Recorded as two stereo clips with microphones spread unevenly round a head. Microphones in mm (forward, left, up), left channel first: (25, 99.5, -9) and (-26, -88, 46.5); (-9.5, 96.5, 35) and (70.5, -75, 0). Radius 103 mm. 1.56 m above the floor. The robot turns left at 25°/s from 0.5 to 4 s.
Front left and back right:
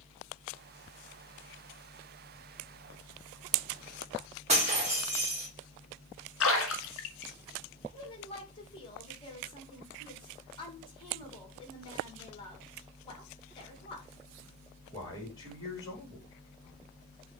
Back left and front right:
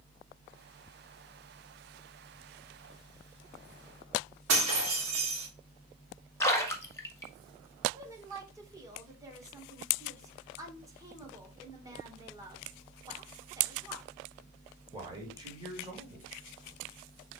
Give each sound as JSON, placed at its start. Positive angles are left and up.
{"t": 4.5, "sound": "breaking glass", "azimuth_deg": -65, "distance_m": 1.8}
{"t": 6.4, "sound": "a splash", "azimuth_deg": 45, "distance_m": 1.6}
{"t": 7.9, "sound": "a woman speaking", "azimuth_deg": 10, "distance_m": 2.0}
{"t": 14.9, "sound": "a man speaking", "azimuth_deg": 5, "distance_m": 3.5}